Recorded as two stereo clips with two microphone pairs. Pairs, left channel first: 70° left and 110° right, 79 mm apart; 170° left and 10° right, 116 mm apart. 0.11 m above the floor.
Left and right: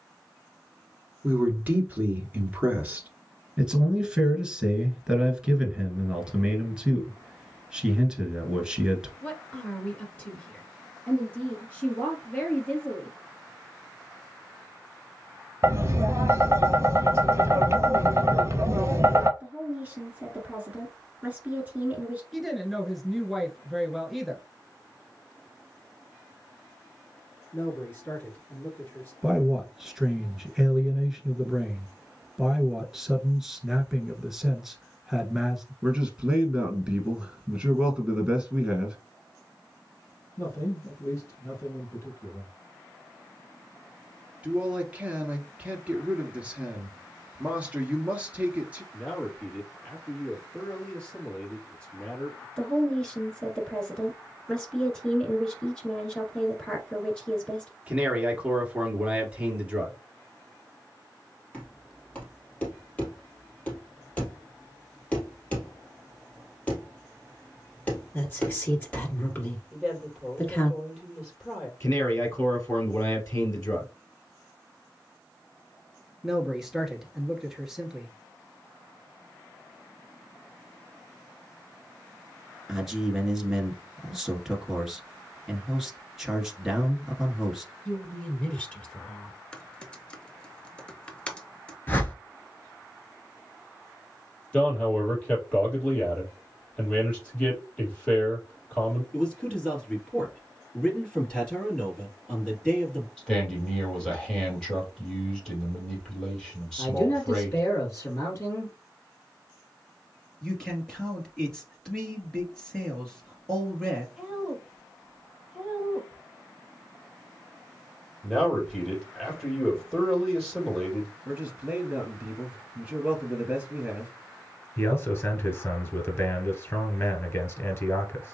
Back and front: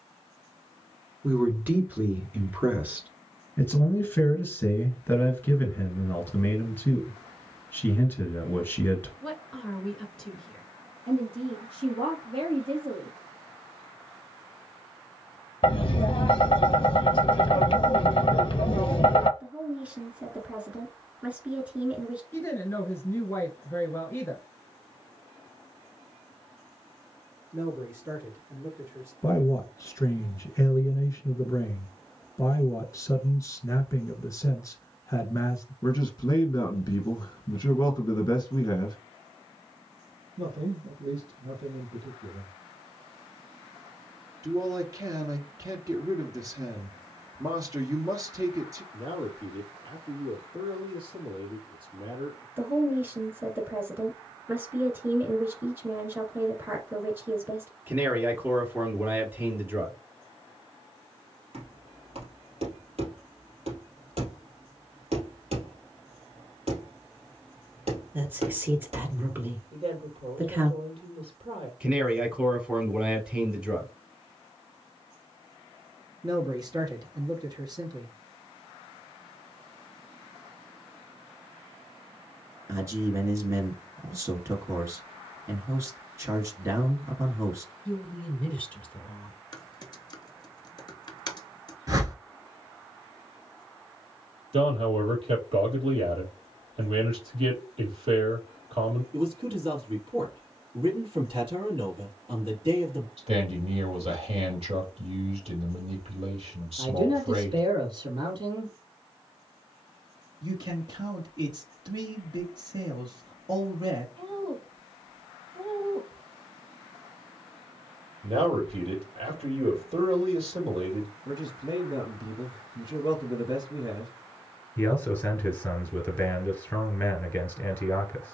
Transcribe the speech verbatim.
We were deeply impressed. It's only fair to say that I've given him an ultimatum, too. She hinted at what she had... T- what are we up to here? And indeed, she walked very dizzily. The whole nation, said the president, must be a team in which... He didn't know his new wife very well either. Nobody started and looked at her. By what strange alienation of the brain? By what sudden snapping of the sense had masked... We're just plain mountain people, but you're welcome to the best we have. Nothing, at least nothing in particular. Do all I can. I can't get rid of this ham. Master, you must take it to... Now repeat it after you have thoroughly assimilated its matter. The whole nation, said the president, must be a team in which each man shall play the part for which he is best. Canary, I chloroformed when I obtained the drug. That succeeds admirably. The count. Canary, I chloroformed when I obtained the drug. Melbury started and looked at her simply. Ajib and his men also took horse, and host charged down upon host. He only administers the law. Don, however, kept doggedly at it, and managed to get a fair, common... It was Kutuzov's report, written from Tataranova on the day of the... Standing near was a hand truck used in the manipulation of small freight. I do not freight. despair of surmounting... You can count its three big sails, all red. Help! Help! Now repeat it after you have thoroughly assimilated. We're just plain mountain people, but you're welcome to the best we have. He also sent his sons with a band of strong men against Antiochus.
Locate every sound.
1.2 s a woman speaking: 65° right, 1.3 m
3.6 s a man speaking: 170° right, 1.2 m
9.2 s a woman speaking: 95° left, 1.3 m
11.1 s a woman speaking: 5° left, 2.5 m
15.6 s tapping: 155° right, 0.6 m
19.4 s a woman speaking: 70° right, 1.2 m
22.3 s a woman speaking: 160° left, 1.1 m
27.5 s a man speaking: 30° left, 1.9 m
29.2 s a man speaking: 170° left, 1.2 m
35.8 s a man speaking: straight behind, 1.2 m
40.4 s a man speaking: 30° left, 2.5 m
44.4 s a man speaking: 40° right, 1.4 m
48.9 s a man speaking: straight ahead, 2.5 m
52.6 s a woman speaking: 15° left, 1.8 m
57.9 s a man speaking: 55° right, 1.5 m
61.5 s knocking: 5° left, 2.5 m
68.1 s a woman speaking: 40° left, 1.8 m
69.7 s a woman speaking: 15° right, 3 m
71.8 s a man speaking: 70° left, 1.9 m
76.2 s a man speaking: 25° right, 1.3 m
82.7 s a man speaking: 25° right, 1.3 m
87.8 s a woman speaking: 110° left, 1.2 m
89.5 s typing on a keyboard: 140° left, 0.8 m
91.9 s a whoosh: 25° left, 1.0 m
94.5 s a man speaking: straight ahead, 3 m
99.1 s a man speaking: 5° right, 3 m
103.2 s a man speaking: 10° right, 3 m
106.8 s a man speaking: 25° left, 3 m
110.4 s a man speaking: 5° right, 2 m
114.2 s a woman speaking: 30° right, 2 m
118.2 s a man speaking: 15° right, 3 m
121.2 s a man speaking: 35° right, 2.5 m
124.8 s a man speaking: 110° left, 1.5 m